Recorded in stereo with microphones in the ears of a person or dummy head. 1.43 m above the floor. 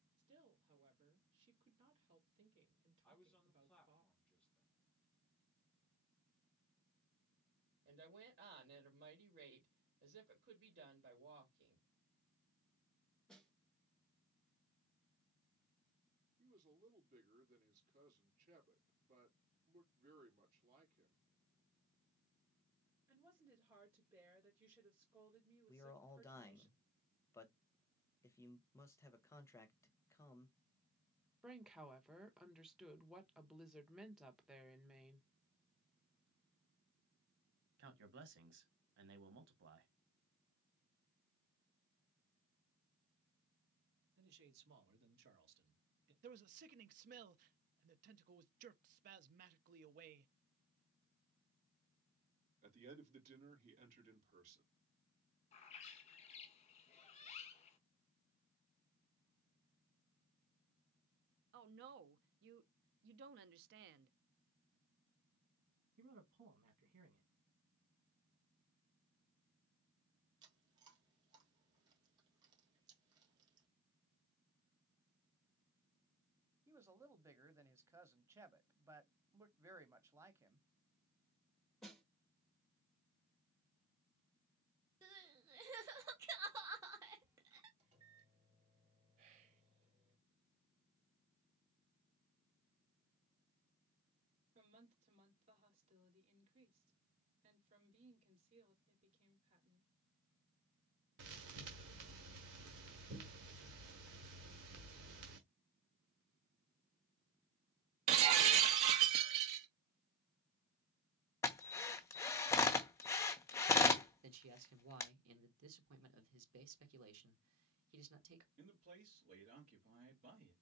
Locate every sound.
0.2 s a woman speaking: 35° right (ahead or behind), 3 m
3.0 s a man speaking: 10° left (ahead or behind), 2.0 m
7.8 s a woman speaking: 55° right (ahead or behind), 3 m
13.3 s a snare drum: 5° left (ahead or behind), 2.5 m
16.4 s a man speaking: 50° right (ahead or behind), 2.5 m
23.1 s a woman speaking: 20° right (ahead or behind), 3 m
25.7 s a man speaking: 15° left (ahead or behind), 1.0 m
31.4 s a woman speaking: 5° right (ahead or behind), 1.0 m
37.8 s a man speaking: 55° right (ahead or behind), 1.0 m
44.2 s a man speaking: 70° right (ahead or behind), 1.6 m
46.2 s a man speaking: 50° right (ahead or behind), 0.6 m
52.6 s a man speaking: 40° right (ahead or behind), 2.5 m
55.5 s a bird: 35° left (ahead or behind), 0.9 m
61.5 s a woman speaking: 60° right (ahead or behind), 0.6 m
66.0 s a man speaking: 55° right (ahead or behind), 1.2 m
70.4 s chewing: 30° right (ahead or behind), 2.5 m
76.7 s a man speaking: 15° right (ahead or behind), 0.6 m
81.8 s a snare drum: centre (ahead or behind), 3 m
85.0 s crying: 15° right (ahead or behind), 1.1 m
87.8 s a microwave: 35° right (ahead or behind), 3.5 m
89.2 s whispering: 40° right (ahead or behind), 1.0 m
94.5 s a woman speaking: 40° right (ahead or behind), 3 m
101.2 s a thud: 35° right (ahead or behind), 1.3 m
108.1 s breaking glass: 40° right (ahead or behind), 0.8 m
111.4 s a drill: 15° left (ahead or behind), 0.5 m
114.2 s a man speaking: 85° right, 1.4 m
118.6 s a man speaking: 35° right (ahead or behind), 2.5 m